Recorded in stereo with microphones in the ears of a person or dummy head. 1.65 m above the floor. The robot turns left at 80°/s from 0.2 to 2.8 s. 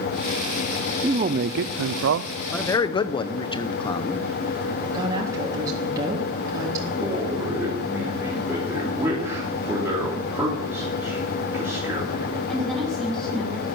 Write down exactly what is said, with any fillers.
You will make it, Pencroff. A very good one, returned the clown. Gone after it, there's no doubt. Or it may be that they wish for their own purposes to scare me. And then he seems to know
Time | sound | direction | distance
1.0 | a man speaking | 15° right | 0.5 m
2.5 | a man speaking | centre (ahead or behind) | 0.9 m
4.9 | a woman speaking | 15° right (ahead or behind) | 3.5 m
7.0 | a man speaking | 15° right (ahead or behind) | 3.5 m
12.5 | a woman speaking | 10° left (ahead or behind) | 6 m